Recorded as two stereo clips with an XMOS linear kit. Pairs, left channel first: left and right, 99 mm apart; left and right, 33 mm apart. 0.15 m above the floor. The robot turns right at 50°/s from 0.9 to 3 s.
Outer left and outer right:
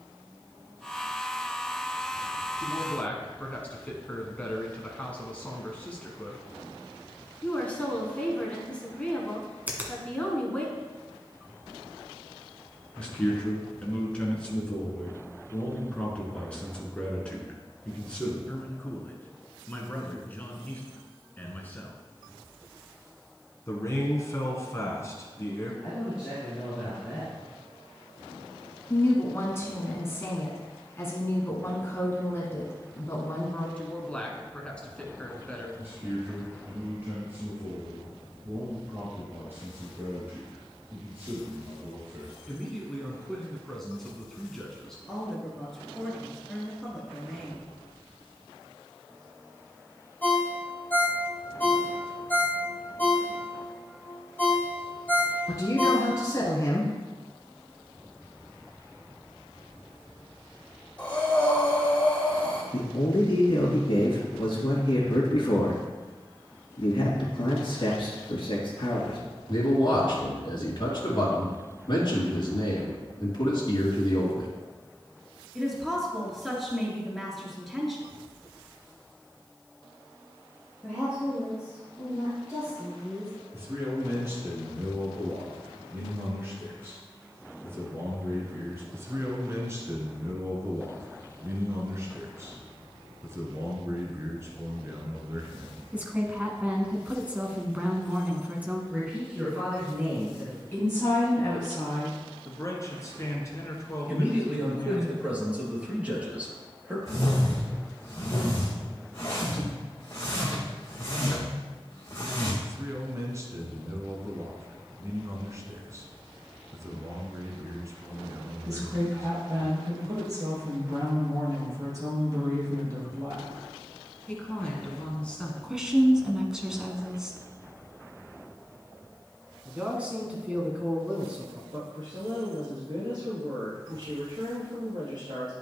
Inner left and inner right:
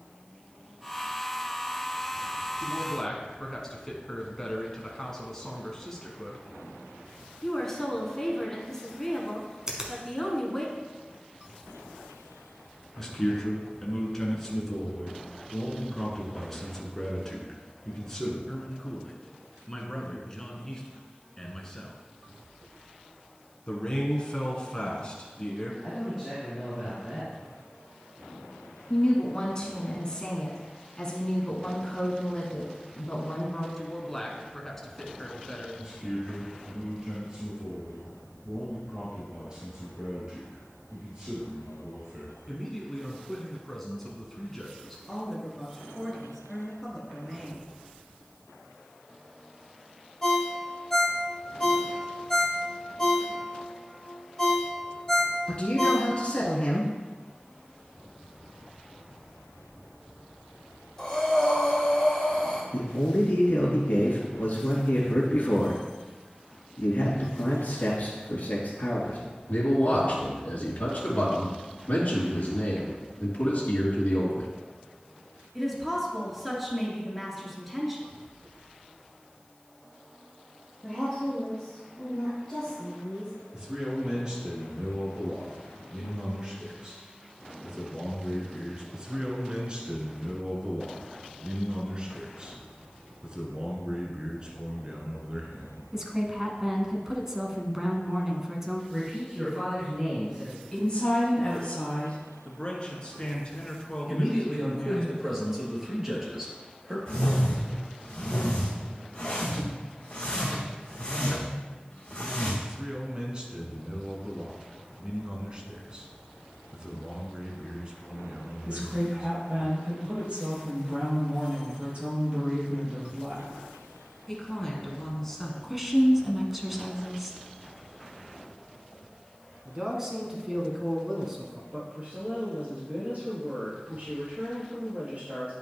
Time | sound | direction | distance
2.6 | a man speaking | 10° left (ahead or behind) | 1.0 m
7.4 | a woman speaking | 15° left (ahead or behind) | 1.4 m
9.7 | a finger snap | 20° right (ahead or behind) | 1.3 m
13.0 | a man speaking | 10° left (ahead or behind) | 1.7 m
18.5 | a man speaking | 20° left (ahead or behind) | 1.4 m
23.7 | a man speaking | 30° left (ahead or behind) | 1.5 m
25.8 | a man speaking | 10° right (ahead or behind) | 3 m
28.9 | a woman speaking | 25° left (ahead or behind) | 1.1 m
33.8 | a man speaking | 10° left (ahead or behind) | 1.3 m
35.8 | a man speaking | 25° right (ahead or behind) | 3 m
42.5 | a man speaking | 5° left (ahead or behind) | 1.1 m
45.1 | a woman speaking | 5° left (ahead or behind) | 1.9 m
50.2 | a ringtone | 15° left (ahead or behind) | 2.0 m
55.5 | a man speaking | 35° left (ahead or behind) | 1.3 m
61.0 | breathing | 10° left (ahead or behind) | 3.5 m
62.7 | a man speaking | 55° left (ahead or behind) | 3 m
69.5 | a man speaking | 50° left (ahead or behind) | 2.5 m
75.5 | a woman speaking | centre (ahead or behind) | 3 m
80.8 | a woman speaking | 5° right (ahead or behind) | 3 m
83.5 | a man speaking | 25° right (ahead or behind) | 3.5 m
88.9 | a man speaking | 30° right (ahead or behind) | 1.5 m
95.9 | a woman speaking | 15° right (ahead or behind) | 1.1 m
98.9 | a man speaking | 10° right (ahead or behind) | 1.9 m
100.7 | a woman speaking | 25° left (ahead or behind) | 2 m
102.5 | a man speaking | 35° left (ahead or behind) | 1.7 m
104.1 | a man speaking | 15° right (ahead or behind) | 3 m
107.1 | a whoosh | 30° left (ahead or behind) | 2.5 m
112.6 | a man speaking | 30° right (ahead or behind) | 1.3 m
118.7 | a woman speaking | 40° right (ahead or behind) | 3.5 m
124.3 | a woman speaking | 15° left (ahead or behind) | 1.5 m
125.6 | a woman speaking | 5° right (ahead or behind) | 1.1 m
129.7 | a man speaking | 15° right (ahead or behind) | 1.4 m
131.7 | a woman speaking | 55° right (ahead or behind) | 3.5 m